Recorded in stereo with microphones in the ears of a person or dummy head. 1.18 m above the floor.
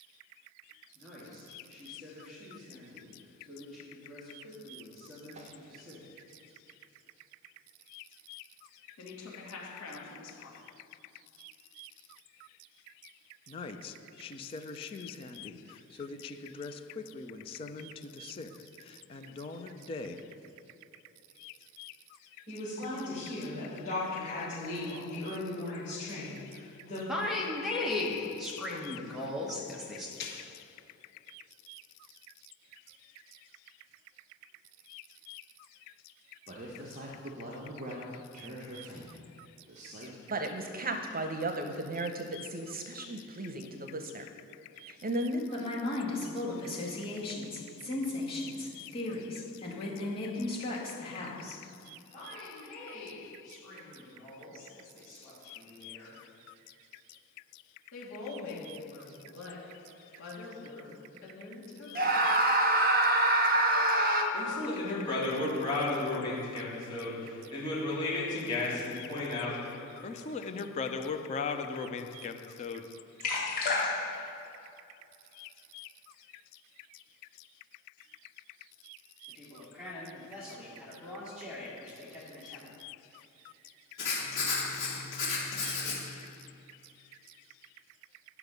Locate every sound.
0.9 s a woman speaking: centre (ahead or behind), 2.5 m
5.3 s a whoosh: 35° right (ahead or behind), 1.0 m
9.0 s a woman speaking: 70° left (ahead or behind), 2 m
13.5 s a woman speaking: 25° left (ahead or behind), 0.5 m
22.5 s a woman speaking: 35° left (ahead or behind), 3.5 m
27.1 s a woman speaking: centre (ahead or behind), 1.4 m
30.2 s a splash: 55° left (ahead or behind), 1.2 m
36.5 s a man speaking: 40° right (ahead or behind), 0.9 m
40.3 s a woman speaking: 40° right (ahead or behind), 0.6 m
45.5 s a woman speaking: 25° left (ahead or behind), 1.8 m
52.1 s a woman speaking: 20° left (ahead or behind), 3 m
57.9 s a woman speaking: 65° left (ahead or behind), 2.5 m
62.0 s a scream: 50° right (ahead or behind), 0.9 m
64.3 s a man speaking: 25° left (ahead or behind), 3 m
70.0 s a man speaking: 30° left (ahead or behind), 0.5 m
73.2 s dripping: 50° left (ahead or behind), 2 m
79.3 s a man speaking: 5° right (ahead or behind), 2.5 m
84.0 s writing: 65° left (ahead or behind), 2.5 m